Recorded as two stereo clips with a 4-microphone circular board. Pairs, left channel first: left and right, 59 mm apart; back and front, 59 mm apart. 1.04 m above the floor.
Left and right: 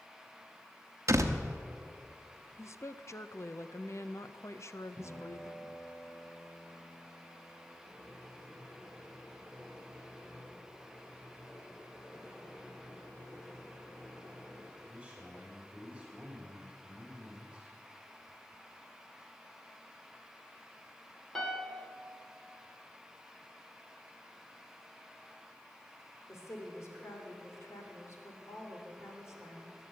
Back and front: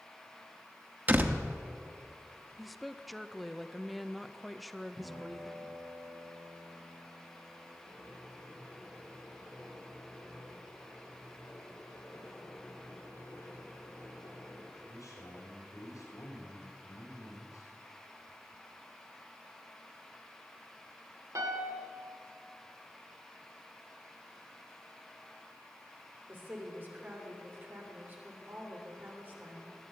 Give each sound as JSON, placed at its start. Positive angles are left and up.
{"t": 1.1, "sound": "a door slam", "azimuth_deg": -55, "distance_m": 1.0}
{"t": 2.6, "sound": "a woman speaking", "azimuth_deg": 90, "distance_m": 0.6}
{"t": 5.0, "sound": "a piano", "azimuth_deg": 45, "distance_m": 6.5}
{"t": 7.8, "sound": "boiling", "azimuth_deg": 145, "distance_m": 7.5}
{"t": 14.8, "sound": "a man speaking", "azimuth_deg": -175, "distance_m": 3.5}
{"t": 21.4, "sound": "a piano", "azimuth_deg": 10, "distance_m": 1.9}
{"t": 26.3, "sound": "a woman speaking", "azimuth_deg": 55, "distance_m": 3.0}